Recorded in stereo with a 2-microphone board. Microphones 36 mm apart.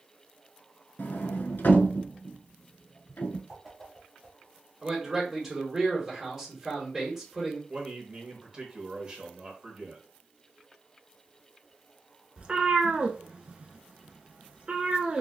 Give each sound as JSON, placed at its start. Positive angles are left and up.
{"t": 1.0, "sound": "a sliding door", "side_deg": 65, "distance_m": 0.6}
{"t": 3.5, "sound": "a whoosh", "side_deg": -5, "distance_m": 1.0}
{"t": 4.8, "sound": "a man speaking", "side_deg": -10, "distance_m": 1.2}
{"t": 7.7, "sound": "a man speaking", "side_deg": -25, "distance_m": 1.0}
{"t": 12.4, "sound": "a cat meowing", "side_deg": -35, "distance_m": 0.6}